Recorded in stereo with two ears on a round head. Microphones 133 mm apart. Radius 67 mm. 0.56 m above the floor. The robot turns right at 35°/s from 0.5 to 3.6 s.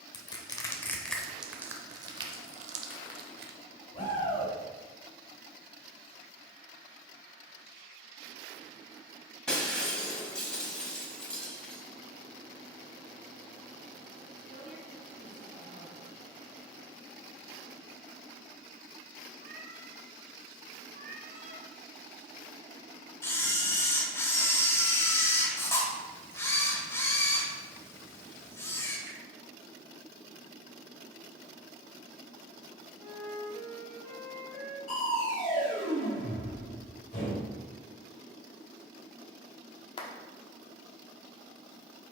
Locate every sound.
0.1 s crushing: 25° left (ahead or behind), 0.8 m; by 3.5 s 80° right, 0.8 m
3.9 s a shout: 35° left (ahead or behind), 2 m
9.5 s breaking glass: 5° left (ahead or behind), 1.3 m
14.5 s a woman speaking: 70° right (ahead or behind), 2.5 m
19.4 s a cat meowing: 60° right (ahead or behind), 2 m
23.2 s a camera shutter: 15° left (ahead or behind), 1.2 m
29.1 s a finger snap: 50° right (ahead or behind), 2 m
33.0 s a flute: 10° left (ahead or behind), 2.5 m
34.9 s crushing: 55° left (ahead or behind), 2 m
40.0 s a clap: 35° left (ahead or behind), 0.9 m